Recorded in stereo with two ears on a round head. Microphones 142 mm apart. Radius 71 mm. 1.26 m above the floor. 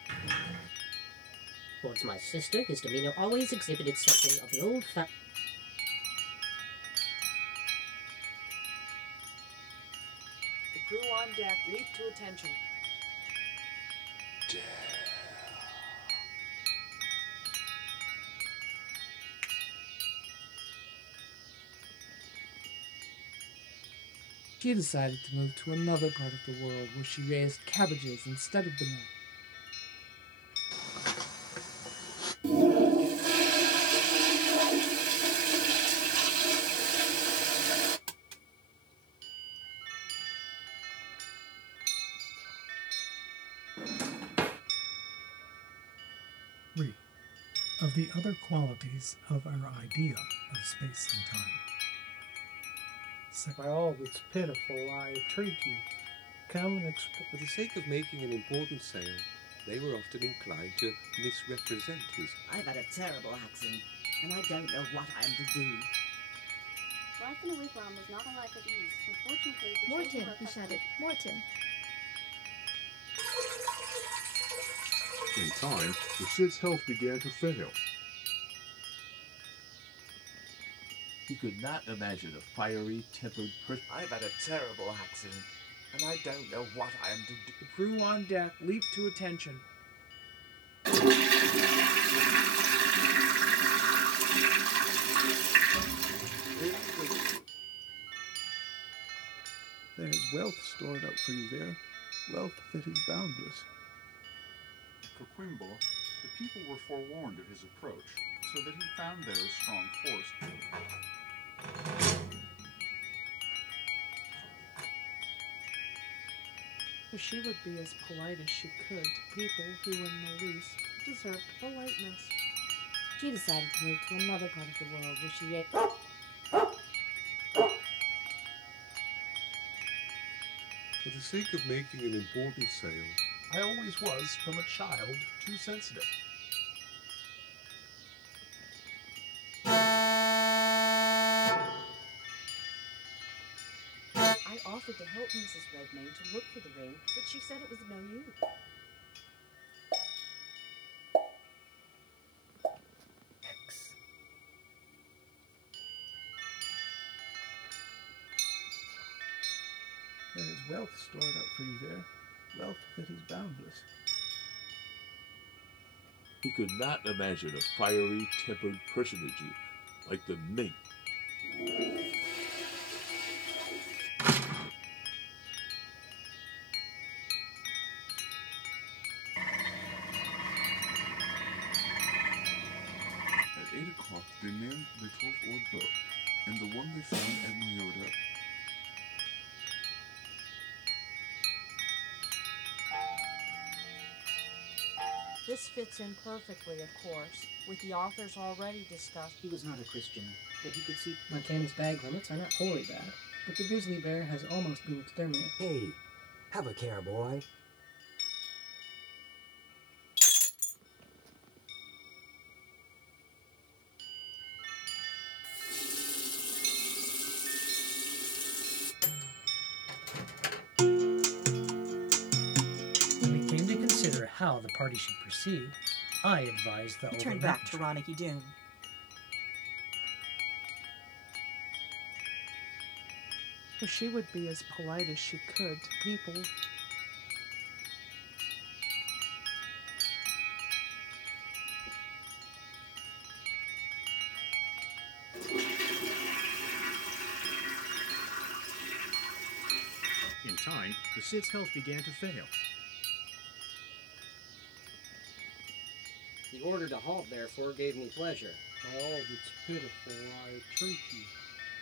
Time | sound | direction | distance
0.1 | a sliding door | 45° right (ahead or behind) | 0.7 m
1.8 | a man speaking | 40° left (ahead or behind) | 0.7 m
4.0 | breaking glass | 35° left (ahead or behind) | 1.4 m
10.8 | a woman speaking | 35° right (ahead or behind) | 1.0 m
14.5 | whispering | 30° left (ahead or behind) | 1.4 m
19.4 | a finger snap | 5° left (ahead or behind) | 0.5 m
24.6 | a woman speaking | 60° left (ahead or behind) | 0.6 m
30.7 | breathing | 25° left (ahead or behind) | 0.5 m
32.4 | a toilet flushing | 50° right (ahead or behind) | 0.8 m
38.1 | crumpling | 35° right (ahead or behind) | 1.5 m
43.8 | a drawer | 10° right (ahead or behind) | 0.5 m
46.8 | a man speaking | 80° right | 0.7 m
53.6 | a man speaking | 10° right (ahead or behind) | 1.0 m
57.3 | a man speaking | 45° right (ahead or behind) | 0.6 m
62.5 | a man speaking | 85° left | 0.8 m
67.2 | a woman speaking | 30° right (ahead or behind) | 0.9 m
69.9 | a woman speaking | 50° left (ahead or behind) | 0.5 m
73.2 | dripping | 15° right (ahead or behind) | 0.6 m
75.4 | a man speaking | 25° left (ahead or behind) | 0.6 m
81.3 | a man speaking | 25° left (ahead or behind) | 1.5 m
83.9 | a man speaking | 10° right (ahead or behind) | 1.1 m
87.6 | a woman speaking | 55° left (ahead or behind) | 0.7 m
90.8 | a toilet flushing | 70° right (ahead or behind) | 0.9 m
96.5 | a blender | 5° right (ahead or behind) | 0.8 m
100.0 | a man speaking | 25° right (ahead or behind) | 0.6 m
105.0 | a man speaking | 15° left (ahead or behind) | 1.3 m
110.4 | a rattle | 40° right (ahead or behind) | 1.4 m
117.1 | a woman speaking | 40° left (ahead or behind) | 0.7 m
123.2 | a woman speaking | 40° left (ahead or behind) | 0.6 m
125.7 | a dog barking | centre (ahead or behind) | 0.8 m
131.1 | a man speaking | 65° left (ahead or behind) | 0.8 m
133.5 | a man speaking | 30° right (ahead or behind) | 1.0 m
139.6 | an alarm | 25° left (ahead or behind) | 1.4 m
144.4 | a woman speaking | 5° right (ahead or behind) | 1.2 m
148.4 | a pop | 50° right (ahead or behind) | 1.0 m
153.4 | whispering | 20° left (ahead or behind) | 1.3 m
160.3 | a man speaking | 25° left (ahead or behind) | 1.5 m
166.4 | a man speaking | 30° left (ahead or behind) | 0.6 m
171.4 | a toilet flushing | 60° left (ahead or behind) | 1.0 m
174.2 | a door slam | 15° right (ahead or behind) | 0.6 m
179.4 | a bird | 25° left (ahead or behind) | 0.8 m
183.6 | a man speaking | 45° left (ahead or behind) | 1.0 m
187.1 | a snare drum | 45° left (ahead or behind) | 1.1 m
192.9 | a chime | 15° right (ahead or behind) | 1.4 m
195.5 | a woman speaking | 20° left (ahead or behind) | 0.8 m
199.4 | a man speaking | 10° left (ahead or behind) | 1.0 m
201.3 | a man speaking | 45° left (ahead or behind) | 0.9 m
205.6 | a man speaking | 20° right (ahead or behind) | 0.8 m
210.2 | breaking glass | 50° left (ahead or behind) | 1.3 m
215.4 | a running tap | 30° left (ahead or behind) | 0.7 m
219.0 | a microwave | 55° left (ahead or behind) | 0.6 m
220.8 | a guitar | 45° right (ahead or behind) | 0.6 m
223.2 | a man speaking | 80° right | 0.8 m
227.1 | a man speaking | 20° right (ahead or behind) | 0.8 m
233.8 | a woman speaking | 20° right (ahead or behind) | 0.5 m
236.6 | cutlery clinking | 30° right (ahead or behind) | 0.7 m
241.8 | knocking | 30° left (ahead or behind) | 1.3 m
245.3 | a toilet flushing | 50° left (ahead or behind) | 0.9 m
250.4 | a man speaking | 75° left (ahead or behind) | 0.5 m
256.5 | a man speaking | 55° left (ahead or behind) | 0.8 m
258.8 | a man speaking | 45° left (ahead or behind) | 0.8 m